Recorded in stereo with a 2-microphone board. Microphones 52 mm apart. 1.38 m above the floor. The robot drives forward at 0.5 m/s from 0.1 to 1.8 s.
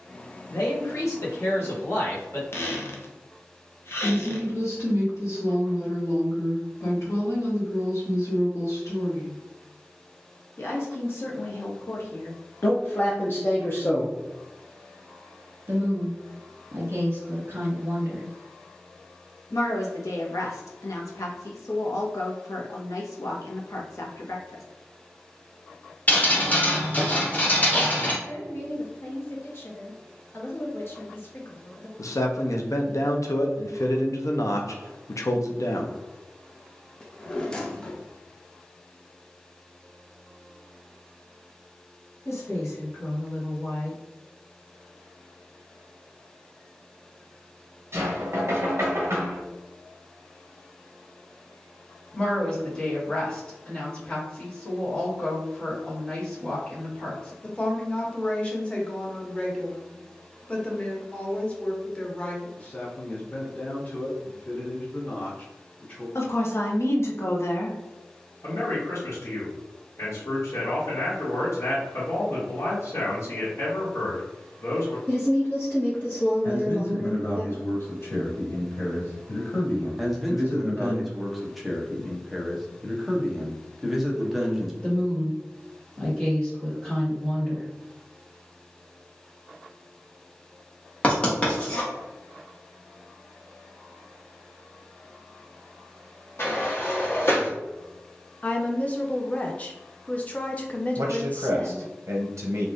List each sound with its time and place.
0.5 s a man speaking: 80° left, 1.1 m; by 2.4 s 55° left (ahead or behind), 1.3 m
2.5 s a squeak: 55° left (ahead or behind), 0.6 m
4.0 s a woman speaking: 75° left (ahead or behind), 1.2 m
10.6 s a woman speaking: 50° left (ahead or behind), 0.7 m
12.6 s a man speaking: 45° left (ahead or behind), 0.5 m
15.7 s a woman speaking: 45° right (ahead or behind), 1.4 m
19.5 s a woman speaking: 85° left, 0.9 m
26.1 s dripping: 30° left (ahead or behind), 0.9 m
28.2 s a woman speaking: 50° left (ahead or behind), 1.1 m
32.0 s a man speaking: 80° left, 0.6 m
37.0 s a drawer: 20° left (ahead or behind), 0.6 m
42.2 s a woman speaking: 65° left (ahead or behind), 1.1 m
47.9 s knocking: 55° right (ahead or behind), 0.7 m
52.1 s a woman speaking: 20° left (ahead or behind), 1.8 m
57.4 s a woman speaking: 20° left (ahead or behind), 0.9 m
62.6 s a man speaking: 25° left (ahead or behind), 0.8 m
66.2 s a woman speaking: 60° left (ahead or behind), 0.7 m
68.4 s a man speaking: 75° left (ahead or behind), 1.3 m
75.1 s a woman speaking: 40° left (ahead or behind), 1.0 m
76.4 s a man speaking: 50° left (ahead or behind), 1.3 m
80.0 s a man speaking: centre (ahead or behind), 0.8 m
84.8 s a woman speaking: 30° left (ahead or behind), 1.6 m
91.0 s writing: 25° left (ahead or behind), 1.2 m
96.4 s a sliding door: 45° left (ahead or behind), 1.1 m
98.4 s a woman speaking: 30° left (ahead or behind), 0.6 m
101.0 s a man speaking: 60° right (ahead or behind), 0.7 m